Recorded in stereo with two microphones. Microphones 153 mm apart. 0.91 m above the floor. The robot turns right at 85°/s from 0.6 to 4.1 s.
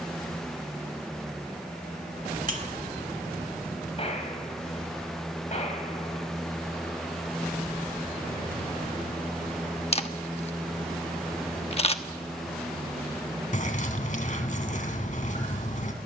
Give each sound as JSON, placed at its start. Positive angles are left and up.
{"t": 2.5, "sound": "a buzzer", "side_deg": -60, "distance_m": 2.0}
{"t": 4.0, "sound": "a gunshot", "side_deg": 35, "distance_m": 3.5}
{"t": 9.9, "sound": "a camera shutter", "side_deg": 40, "distance_m": 1.1}
{"t": 13.5, "sound": "a bird", "side_deg": 50, "distance_m": 2.0}